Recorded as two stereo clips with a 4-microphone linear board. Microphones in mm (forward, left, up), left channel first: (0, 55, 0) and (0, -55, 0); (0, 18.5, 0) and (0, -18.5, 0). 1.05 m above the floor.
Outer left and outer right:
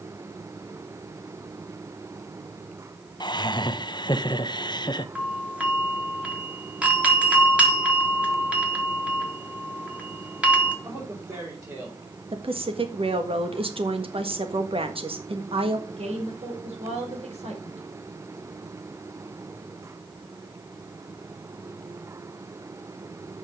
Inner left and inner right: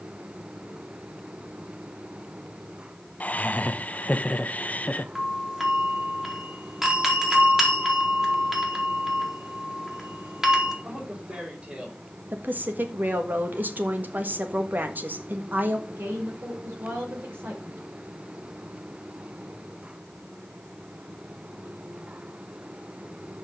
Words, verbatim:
The Pacific Railroad is joined by several branches in Iowa. Again, the folk was wild with excitement.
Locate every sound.
3.2 s laughter: 40° left (ahead or behind), 0.8 m
5.2 s a doorbell: 10° right (ahead or behind), 2.5 m
10.8 s a man speaking: 30° right (ahead or behind), 4.5 m
12.3 s a woman speaking: 55° right (ahead or behind), 1.5 m
15.9 s a woman speaking: 70° right (ahead or behind), 4 m